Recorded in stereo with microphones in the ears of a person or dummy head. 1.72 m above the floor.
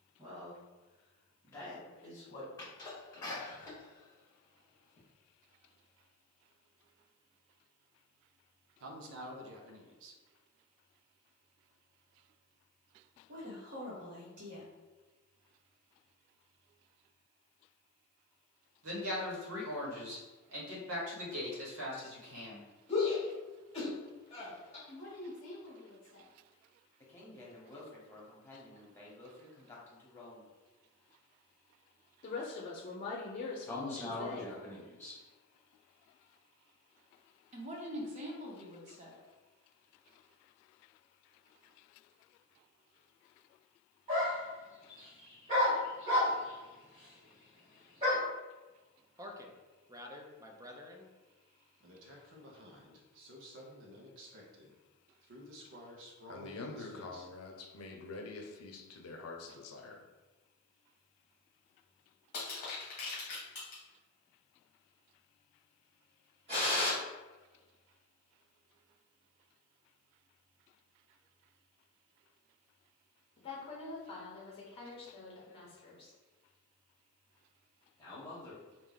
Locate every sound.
0.2 s a man speaking: 25° right (ahead or behind), 1.7 m; by 2.5 s 50° left (ahead or behind), 1.8 m
2.6 s a sneeze: 25° left (ahead or behind), 1.8 m
8.8 s a man speaking: 80° right, 0.7 m
13.3 s a woman speaking: 50° right (ahead or behind), 1.3 m
18.8 s a man speaking: 80° right, 1.3 m
22.9 s a shout: 35° left (ahead or behind), 1.7 m
24.9 s a woman speaking: 50° left (ahead or behind), 1.0 m
27.0 s a man speaking: 10° left (ahead or behind), 1.1 m
32.2 s a woman speaking: 40° left (ahead or behind), 0.7 m
33.7 s a man speaking: 15° left (ahead or behind), 1.2 m
37.5 s a woman speaking: 40° right (ahead or behind), 0.7 m
44.1 s a dog barking: 35° right (ahead or behind), 1.8 m
49.2 s a man speaking: 20° right (ahead or behind), 0.5 m
51.8 s a man speaking: 70° right (ahead or behind), 0.8 m
56.3 s a man speaking: 85° left, 0.7 m
62.3 s crushing: 40° left (ahead or behind), 1.3 m
66.5 s a gunshot: 25° right (ahead or behind), 1.7 m
73.4 s a woman speaking: 30° left (ahead or behind), 1.5 m
78.0 s a man speaking: 25° left (ahead or behind), 1.1 m